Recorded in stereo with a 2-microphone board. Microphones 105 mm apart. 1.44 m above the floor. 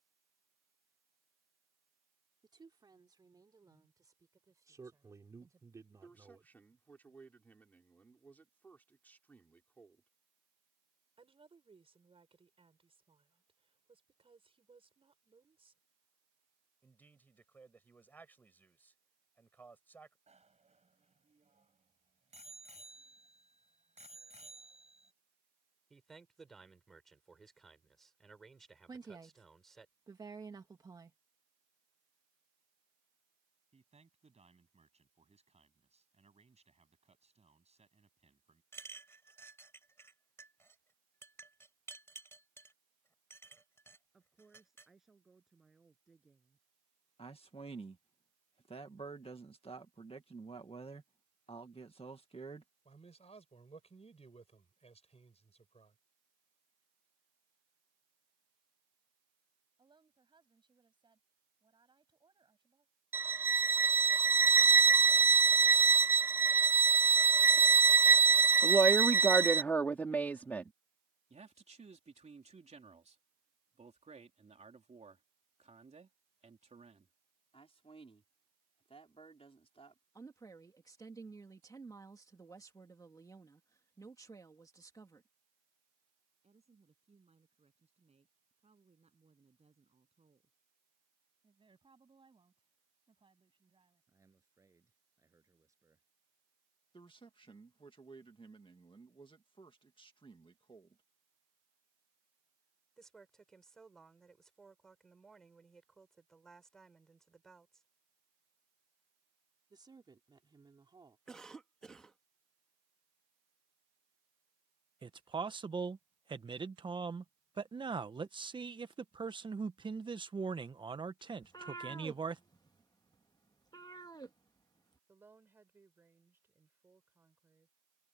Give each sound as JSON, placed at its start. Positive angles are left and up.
{"t": 2.4, "sound": "a woman speaking", "side_deg": -40}
{"t": 4.7, "sound": "a man speaking", "side_deg": -30}
{"t": 6.0, "sound": "a man speaking", "side_deg": 15}
{"t": 11.2, "sound": "a woman speaking", "side_deg": -55}
{"t": 16.8, "sound": "a man speaking", "side_deg": 15}
{"t": 20.3, "sound": "a bicycle bell", "side_deg": -85}
{"t": 25.9, "sound": "a man speaking", "side_deg": 5}
{"t": 28.9, "sound": "a woman speaking", "side_deg": -35}
{"t": 33.7, "sound": "a man speaking", "side_deg": -75}
{"t": 38.7, "sound": "a clink", "side_deg": 20}
{"t": 44.1, "sound": "a woman speaking", "side_deg": -5}
{"t": 47.2, "sound": "a man speaking", "side_deg": 60}
{"t": 52.9, "sound": "a man speaking", "side_deg": 70}
{"t": 59.8, "sound": "a woman speaking", "side_deg": -45}
{"t": 63.1, "sound": "a violin", "side_deg": -20}
{"t": 68.6, "sound": "a woman speaking", "side_deg": 15}
{"t": 71.3, "sound": "a man speaking", "side_deg": -85}
{"t": 77.5, "sound": "a man speaking", "side_deg": 60}
{"t": 80.2, "sound": "a woman speaking", "side_deg": 30}
{"t": 86.4, "sound": "a woman speaking", "side_deg": -65}
{"t": 91.4, "sound": "a woman speaking", "side_deg": -50}
{"t": 94.1, "sound": "a man speaking", "side_deg": -30}
{"t": 96.9, "sound": "a man speaking", "side_deg": 50}
{"t": 103.0, "sound": "a woman speaking", "side_deg": 5}
{"t": 109.7, "sound": "a woman speaking", "side_deg": -40}
{"t": 111.3, "sound": "a cough", "side_deg": 5}
{"t": 115.0, "sound": "a man speaking", "side_deg": -45}
{"t": 121.4, "sound": "a cat meowing", "side_deg": 35}
{"t": 125.1, "sound": "a woman speaking", "side_deg": -20}